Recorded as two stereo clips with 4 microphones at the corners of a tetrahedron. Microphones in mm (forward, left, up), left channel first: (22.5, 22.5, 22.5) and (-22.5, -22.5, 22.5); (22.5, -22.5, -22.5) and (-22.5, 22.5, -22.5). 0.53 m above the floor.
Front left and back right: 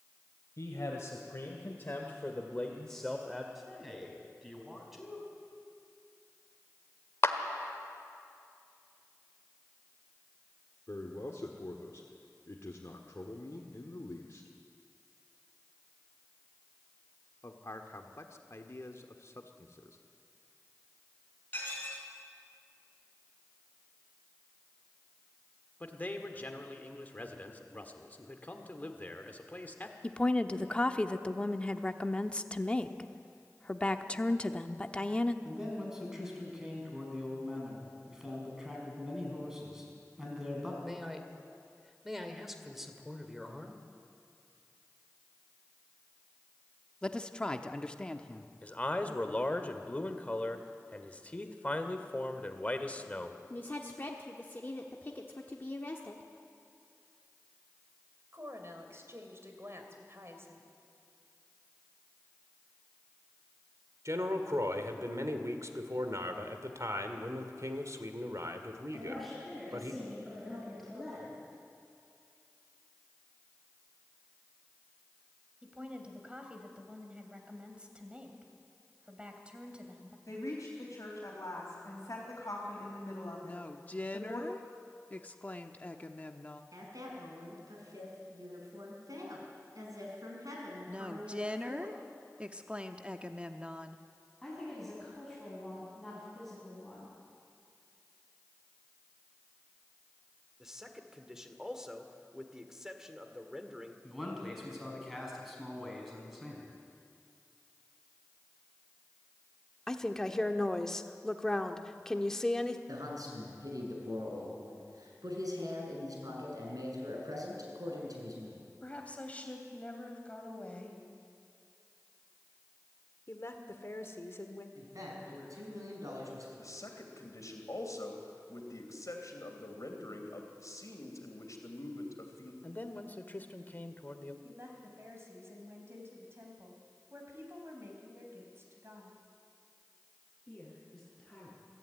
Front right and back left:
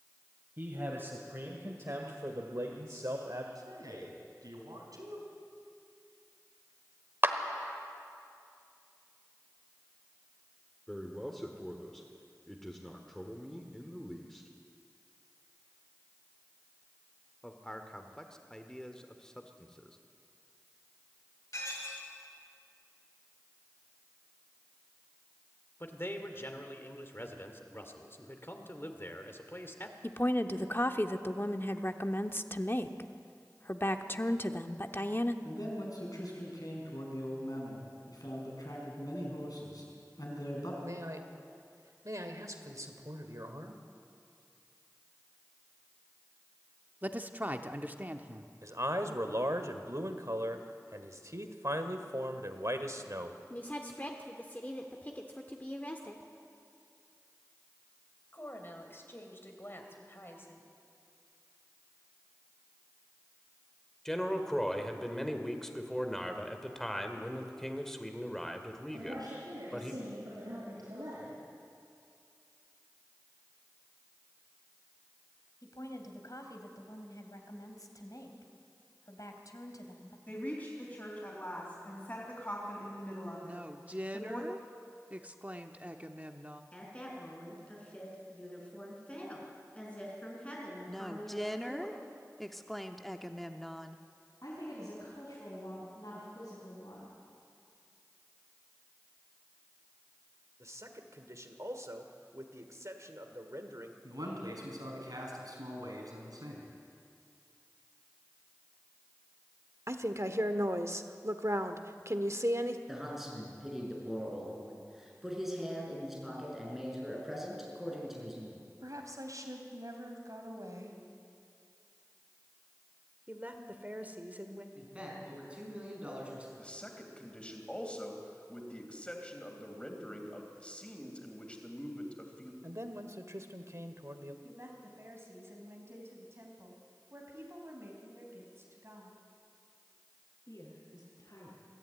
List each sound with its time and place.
0.6 s a man speaking: 80° left, 2.5 m; by 3.5 s 140° left, 1.5 m
3.5 s a man speaking: 135° left, 5 m
7.2 s a clap: 85° left, 1.4 m
10.9 s a man speaking: 35° left, 1.6 m
17.4 s a man speaking: 30° left, 1.5 m
21.5 s dishes clattering: 15° right, 5 m
25.8 s a man speaking: 10° right, 1.8 m
30.0 s a woman speaking: 20° right, 0.9 m
35.4 s a man speaking: 55° right, 5.5 m
40.8 s a man speaking: 140° left, 2 m
47.0 s a man speaking: 105° left, 1.0 m
48.6 s a man speaking: 110° left, 1.5 m
53.5 s a woman speaking: 5° left, 1.3 m
58.3 s a woman speaking: 95° right, 3 m
64.0 s a man speaking: 130° right, 1.9 m
68.9 s a woman speaking: 135° left, 8 m
75.6 s a woman speaking: 65° right, 2.5 m
80.3 s a woman speaking: 10° left, 3.5 m
83.4 s a woman speaking: 90° left, 0.8 m
86.7 s a woman speaking: 115° right, 5.5 m
90.9 s a woman speaking: 125° right, 0.8 m
94.4 s a woman speaking: 45° right, 5.5 m
100.6 s a man speaking: 145° left, 1.8 m
104.0 s a man speaking: 135° left, 5.5 m
109.9 s a woman speaking: 125° left, 1.2 m
112.9 s a man speaking: 140° right, 6 m
118.8 s a woman speaking: 110° left, 3 m
123.3 s a woman speaking: 75° left, 1.8 m
124.8 s a man speaking: 155° right, 6 m
126.6 s a man speaking: 25° left, 3 m
132.6 s a man speaking: 100° left, 1.5 m
134.4 s a woman speaking: straight behind, 4 m
140.5 s a woman speaking: 35° right, 6.5 m